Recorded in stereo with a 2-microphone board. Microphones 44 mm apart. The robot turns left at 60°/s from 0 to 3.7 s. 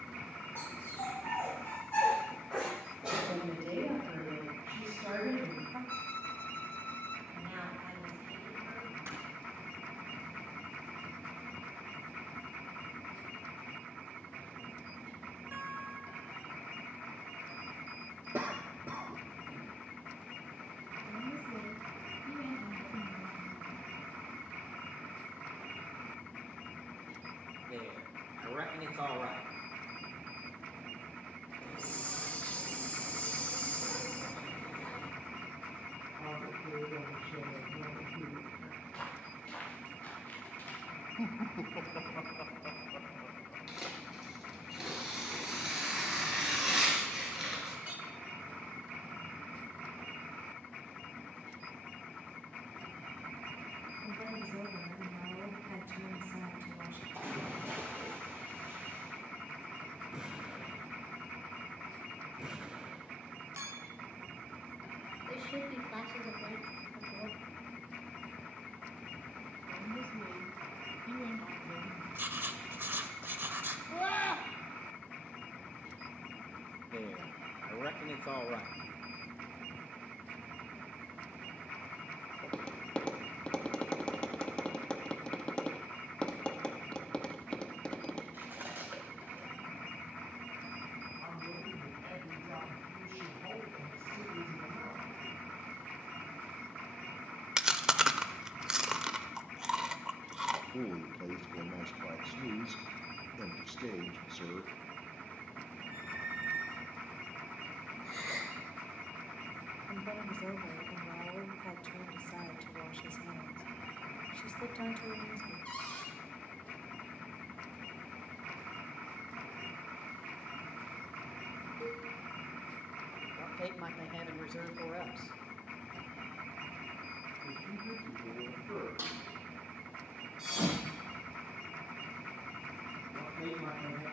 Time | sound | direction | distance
0.6 | a dog barking | 50° left (ahead or behind) | 8 m
3.1 | a woman speaking | 70° right | 4.5 m
5.9 | a violin | 40° left (ahead or behind) | 1.0 m
7.3 | a woman speaking | 55° right (ahead or behind) | 4 m
9.1 | snoring | 70° right (ahead or behind) | 3 m
15.5 | a guitar | 45° right (ahead or behind) | 2 m
18.3 | a cough | 55° right (ahead or behind) | 1.2 m
21.1 | a woman speaking | 45° left (ahead or behind) | 8.5 m
27.7 | a man speaking | 40° right (ahead or behind) | 2 m
31.6 | a hiss | 30° left (ahead or behind) | 0.8 m
36.2 | a woman speaking | 20° right (ahead or behind) | 7 m
38.9 | footsteps | 15° left (ahead or behind) | 7 m
41.2 | laughter | 30° left (ahead or behind) | 0.5 m
43.7 | tearing paper | 10° right (ahead or behind) | 5 m
47.9 | a clink | 45° right (ahead or behind) | 3 m
54.0 | a woman speaking | 55° right (ahead or behind) | 5.5 m
57.1 | a splash | 55° right (ahead or behind) | 9.5 m
60.1 | an explosion | 20° right (ahead or behind) | 3 m
63.6 | a clink | 85° right | 0.7 m
65.3 | a woman speaking | 10° right (ahead or behind) | 1.6 m
69.7 | a woman speaking | 35° left (ahead or behind) | 1.3 m
72.1 | writing | 55° right (ahead or behind) | 0.9 m
73.9 | a scream | 40° left (ahead or behind) | 1.8 m
76.9 | a man speaking | 35° left (ahead or behind) | 0.5 m
82.4 | tapping | 20° left (ahead or behind) | 1.1 m
88.3 | cutlery clinking | 50° right (ahead or behind) | 3 m
91.2 | a man speaking | 70° right (ahead or behind) | 5 m
97.6 | chewing | 15° right (ahead or behind) | 0.8 m
100.7 | a man speaking | 5° left (ahead or behind) | 0.9 m
105.9 | a squeak | 65° right (ahead or behind) | 3 m
108.0 | a gasp | 5° left (ahead or behind) | 9.5 m
109.9 | a woman speaking | 25° left (ahead or behind) | 1.0 m
115.7 | a cupboard door | 30° left (ahead or behind) | 3 m
121.8 | a cowbell | 45° left (ahead or behind) | 3 m
123.4 | a man speaking | 15° left (ahead or behind) | 1.0 m
127.4 | a man speaking | 30° right (ahead or behind) | 7 m
129.0 | a snare drum | 80° right | 6.5 m
130.4 | a thud | 10° right (ahead or behind) | 8.5 m
133.1 | a man speaking | 35° right (ahead or behind) | 6 m